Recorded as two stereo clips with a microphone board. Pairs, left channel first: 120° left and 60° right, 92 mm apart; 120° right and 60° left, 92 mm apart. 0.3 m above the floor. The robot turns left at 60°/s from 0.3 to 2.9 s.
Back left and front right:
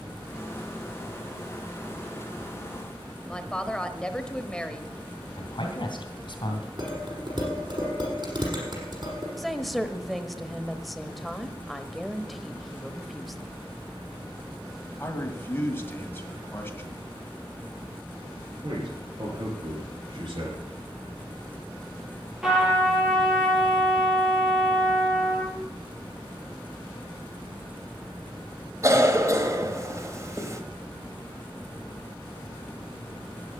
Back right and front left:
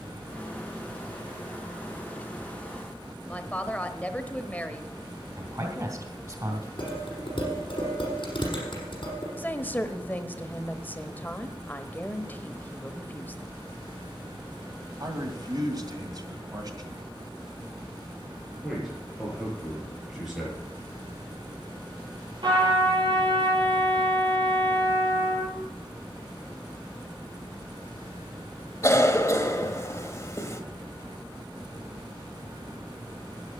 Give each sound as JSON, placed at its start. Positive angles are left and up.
{"t": 3.3, "sound": "a woman speaking", "azimuth_deg": -170, "distance_m": 0.9}
{"t": 5.4, "sound": "a man speaking", "azimuth_deg": 105, "distance_m": 2.5}
{"t": 6.8, "sound": "dishes clattering", "azimuth_deg": -90, "distance_m": 6.0}
{"t": 9.4, "sound": "a woman speaking", "azimuth_deg": -150, "distance_m": 0.9}
{"t": 15.0, "sound": "a man speaking", "azimuth_deg": 65, "distance_m": 2.0}
{"t": 18.6, "sound": "a man speaking", "azimuth_deg": -30, "distance_m": 6.5}
{"t": 22.4, "sound": "a trumpet", "azimuth_deg": 25, "distance_m": 5.5}
{"t": 28.8, "sound": "a cough", "azimuth_deg": -85, "distance_m": 1.4}